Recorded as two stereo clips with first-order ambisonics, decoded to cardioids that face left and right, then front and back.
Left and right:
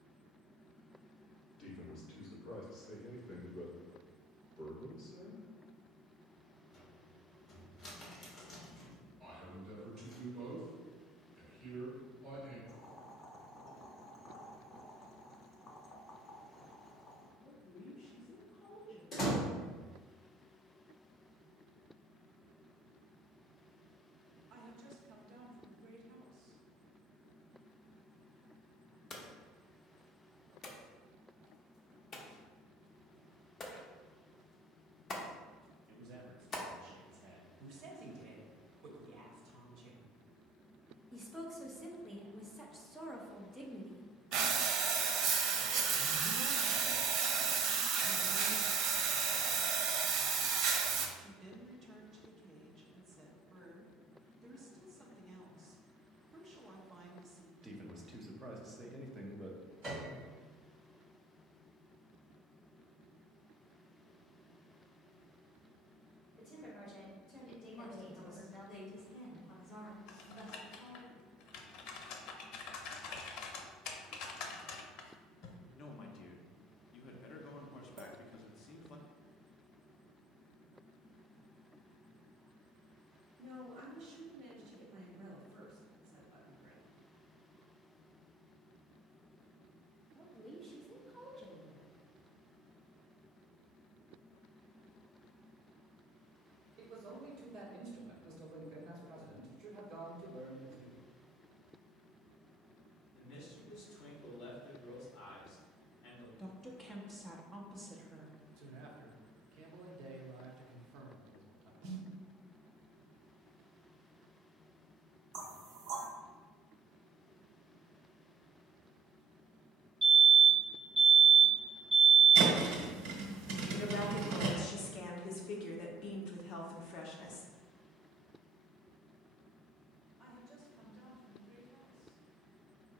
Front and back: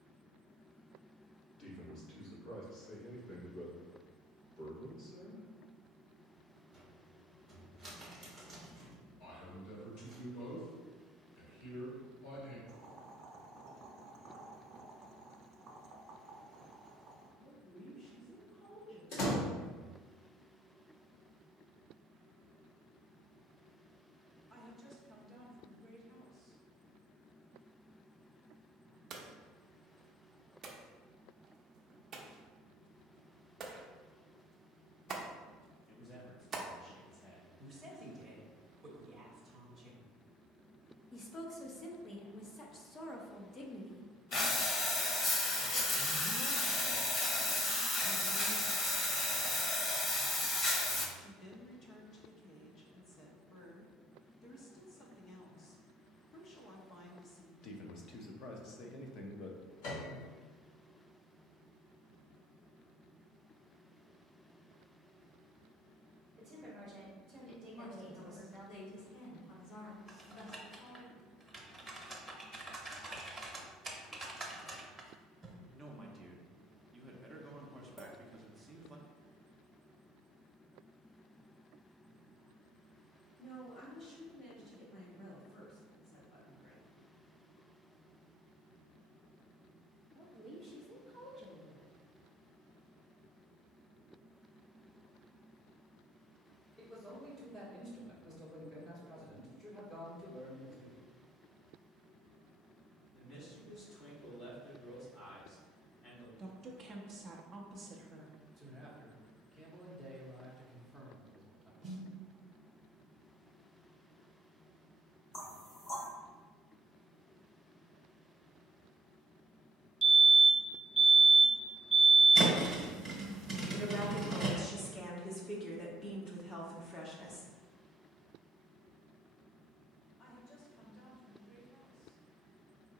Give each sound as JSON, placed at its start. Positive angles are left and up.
{"t": 1.6, "sound": "a man speaking", "azimuth_deg": 45, "distance_m": 1.4}
{"t": 6.7, "sound": "a cupboard door", "azimuth_deg": 90, "distance_m": 1.1}
{"t": 9.2, "sound": "a man speaking", "azimuth_deg": -15, "distance_m": 1.9}
{"t": 12.7, "sound": "boiling", "azimuth_deg": 140, "distance_m": 0.7}
{"t": 17.4, "sound": "a woman speaking", "azimuth_deg": 70, "distance_m": 0.8}
{"t": 19.1, "sound": "a door slam", "azimuth_deg": 25, "distance_m": 1.5}
{"t": 24.5, "sound": "a woman speaking", "azimuth_deg": -90, "distance_m": 0.9}
{"t": 29.1, "sound": "hammering", "azimuth_deg": 140, "distance_m": 0.6}
{"t": 35.9, "sound": "a man speaking", "azimuth_deg": -75, "distance_m": 0.7}
{"t": 37.6, "sound": "a woman speaking", "azimuth_deg": -100, "distance_m": 1.1}
{"t": 41.1, "sound": "a woman speaking", "azimuth_deg": -15, "distance_m": 0.5}
{"t": 44.3, "sound": "breathing", "azimuth_deg": -60, "distance_m": 0.6}
{"t": 51.2, "sound": "a woman speaking", "azimuth_deg": -30, "distance_m": 0.7}
{"t": 57.6, "sound": "a man speaking", "azimuth_deg": -15, "distance_m": 0.6}
{"t": 59.8, "sound": "a piano", "azimuth_deg": -20, "distance_m": 1.8}
{"t": 66.4, "sound": "a woman speaking", "azimuth_deg": 125, "distance_m": 1.2}
{"t": 67.7, "sound": "a woman speaking", "azimuth_deg": 25, "distance_m": 1.6}
{"t": 70.1, "sound": "typing on a keyboard", "azimuth_deg": 95, "distance_m": 0.5}
{"t": 75.8, "sound": "a man speaking", "azimuth_deg": 105, "distance_m": 0.6}
{"t": 78.0, "sound": "a clink", "azimuth_deg": -90, "distance_m": 0.8}
{"t": 83.4, "sound": "a woman speaking", "azimuth_deg": -45, "distance_m": 1.2}
{"t": 90.2, "sound": "a woman speaking", "azimuth_deg": -35, "distance_m": 0.9}
{"t": 96.8, "sound": "a man speaking", "azimuth_deg": -75, "distance_m": 1.8}
{"t": 103.1, "sound": "a man speaking", "azimuth_deg": 65, "distance_m": 1.8}
{"t": 106.4, "sound": "a woman speaking", "azimuth_deg": -170, "distance_m": 0.5}
{"t": 108.6, "sound": "a man speaking", "azimuth_deg": -95, "distance_m": 0.9}
{"t": 111.8, "sound": "a snare drum", "azimuth_deg": -95, "distance_m": 0.9}
{"t": 115.3, "sound": "knocking", "azimuth_deg": -70, "distance_m": 0.9}
{"t": 120.0, "sound": "a fire alarm", "azimuth_deg": -95, "distance_m": 1.7}
{"t": 122.4, "sound": "a thud", "azimuth_deg": -90, "distance_m": 1.0}
{"t": 123.7, "sound": "a woman speaking", "azimuth_deg": 75, "distance_m": 0.8}
{"t": 130.2, "sound": "a woman speaking", "azimuth_deg": 20, "distance_m": 1.7}